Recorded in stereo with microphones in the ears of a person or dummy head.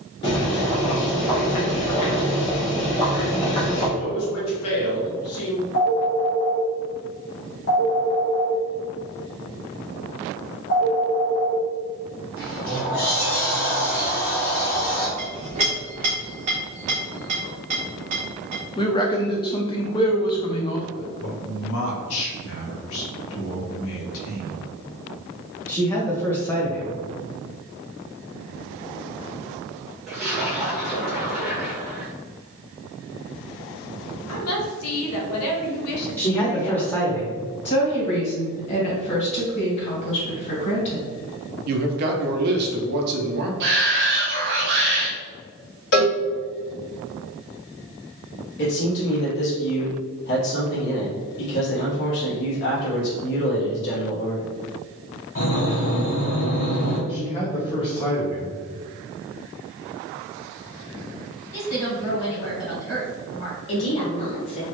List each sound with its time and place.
0.2 s boiling: 20° left (ahead or behind), 0.7 m
4.0 s a man speaking: 80° left, 1.3 m
5.7 s a phone ringing: 45° left (ahead or behind), 1.2 m
12.4 s a sliding door: 25° left (ahead or behind), 1.7 m
15.2 s a clink: 35° right (ahead or behind), 1.0 m
18.8 s a man speaking: 20° left (ahead or behind), 0.6 m
21.2 s a man speaking: 75° left (ahead or behind), 0.9 m
25.7 s a man speaking: 15° left (ahead or behind), 1.1 m
30.1 s a splash: 5° right (ahead or behind), 1.3 m
34.3 s a woman speaking: 85° left, 0.7 m
36.2 s a man speaking: 5° left (ahead or behind), 0.8 m
37.6 s a woman speaking: 35° left (ahead or behind), 1.9 m
41.7 s a man speaking: 55° right (ahead or behind), 0.7 m
43.6 s a shout: 60° right (ahead or behind), 0.7 m
45.9 s a cowbell: 75° left (ahead or behind), 1.5 m
48.6 s a man speaking: 60° left (ahead or behind), 1.4 m
55.4 s breathing: 45° left (ahead or behind), 0.8 m
57.1 s a man speaking: 25° left (ahead or behind), 0.7 m
61.5 s a woman speaking: 35° left (ahead or behind), 1.9 m
63.7 s a woman speaking: 30° left (ahead or behind), 1.4 m